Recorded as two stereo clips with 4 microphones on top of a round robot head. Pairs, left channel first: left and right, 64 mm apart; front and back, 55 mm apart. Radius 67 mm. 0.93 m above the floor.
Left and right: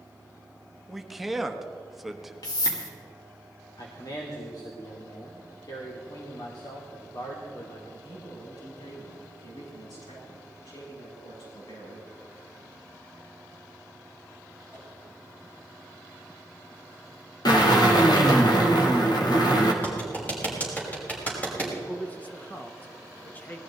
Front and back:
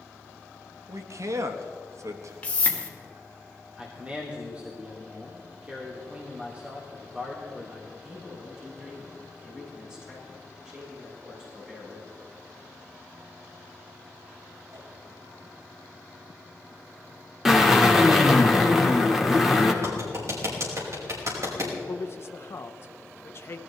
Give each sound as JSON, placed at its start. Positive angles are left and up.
{"t": 0.9, "sound": "a man speaking", "azimuth_deg": 180, "distance_m": 1.2}
{"t": 2.4, "sound": "a whoosh", "azimuth_deg": 65, "distance_m": 2.0}
{"t": 3.8, "sound": "a man speaking", "azimuth_deg": 110, "distance_m": 2.5}
{"t": 7.9, "sound": "a man speaking", "azimuth_deg": 100, "distance_m": 7.0}
{"t": 14.7, "sound": "a whoosh", "azimuth_deg": 145, "distance_m": 6.0}
{"t": 17.4, "sound": "a drill", "azimuth_deg": 95, "distance_m": 2.5}
{"t": 19.8, "sound": "a clap", "azimuth_deg": 155, "distance_m": 5.5}
{"t": 21.9, "sound": "a man speaking", "azimuth_deg": 25, "distance_m": 1.2}